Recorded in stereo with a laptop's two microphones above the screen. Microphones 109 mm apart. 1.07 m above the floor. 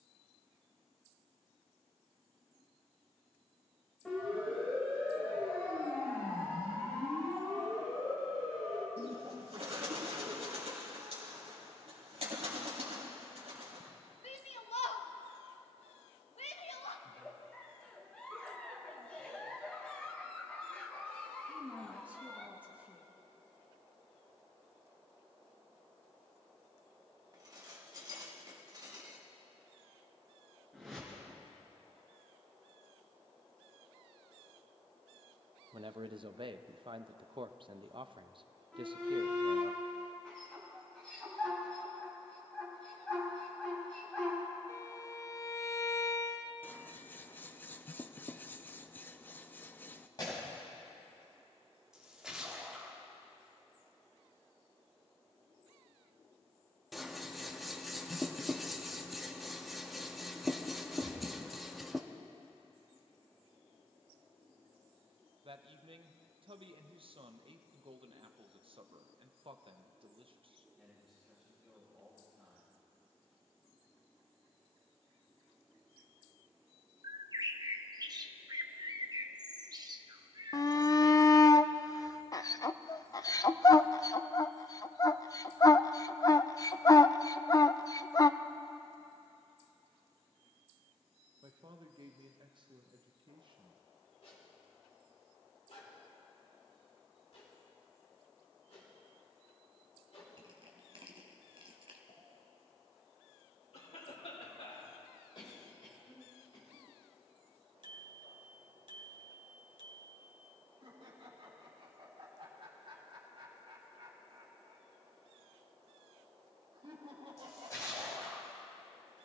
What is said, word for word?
Whenever it is obeyed, we find that the corpse and the offerings disappear during our... That evening, Tubby and his son ate the golden apples at supper and thought them delicious. And it was touch-and-go all the time. My father gave me an excellent education.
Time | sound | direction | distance
4.0 | a siren | 10° left (ahead or behind) | 4.5 m
9.0 | a bird | 65° right (ahead or behind) | 3 m
14.2 | a shout | 70° left (ahead or behind) | 0.9 m
17.1 | a giggle | 10° left (ahead or behind) | 1.1 m
21.5 | a woman speaking | 15° right (ahead or behind) | 1.2 m
27.3 | dishes clattering | 35° right (ahead or behind) | 1.3 m
30.7 | a whoosh | centre (ahead or behind) | 3.5 m
35.7 | a man speaking | 50° right (ahead or behind) | 0.6 m
38.7 | a shout | 10° left (ahead or behind) | 6 m
44.7 | a violin | 25° left (ahead or behind) | 0.6 m
46.6 | scissors | 15° left (ahead or behind) | 0.5 m
50.2 | breaking glass | 40° left (ahead or behind) | 5 m
51.9 | a splash | 5° right (ahead or behind) | 1.5 m
56.9 | scissors | centre (ahead or behind) | 0.7 m
61.0 | a thud | 60° right (ahead or behind) | 3 m
65.4 | a man speaking | 55° right (ahead or behind) | 0.8 m
70.8 | a man speaking | centre (ahead or behind) | 2.5 m
77.0 | a bird | 40° right (ahead or behind) | 0.7 m
80.5 | a shout | 30° left (ahead or behind) | 0.5 m
91.4 | a man speaking | 45° right (ahead or behind) | 0.5 m
94.2 | a zipper | 65° left (ahead or behind) | 3.5 m
100.4 | crushing | 50° right (ahead or behind) | 1.5 m
102.1 | a pop | 90° left | 4.5 m
103.7 | a cough | 70° left (ahead or behind) | 5 m
105.3 | a cough | 45° left (ahead or behind) | 4 m
107.8 | a bicycle bell | 50° right (ahead or behind) | 3 m
110.8 | laughter | 55° right (ahead or behind) | 2.5 m
117.4 | a splash | 30° left (ahead or behind) | 3 m